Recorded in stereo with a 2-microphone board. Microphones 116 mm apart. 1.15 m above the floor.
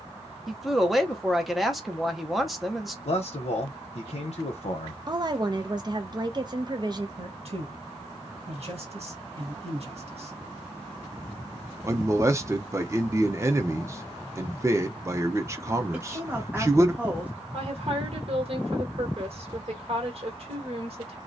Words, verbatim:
He flew away before I could ask him why he wants them, and last of all, he came to a farm. All I wanted was to have blankets and provisions for two, for justice and injustice. Unmolested by Indian enemies and fed by a rich commerce, she would have... I have hired a building for the purpose, with a cottage of two rooms attached.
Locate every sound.
0.5 s a man speaking: centre (ahead or behind), 0.7 m
3.0 s a man speaking: 70° left (ahead or behind), 0.7 m
5.1 s a woman speaking: 40° right (ahead or behind), 0.5 m
7.2 s a man speaking: 65° right (ahead or behind), 1.3 m
11.8 s a man speaking: 25° right (ahead or behind), 0.6 m
15.9 s a woman speaking: 15° right (ahead or behind), 1.4 m
17.5 s a woman speaking: 55° right (ahead or behind), 1.3 m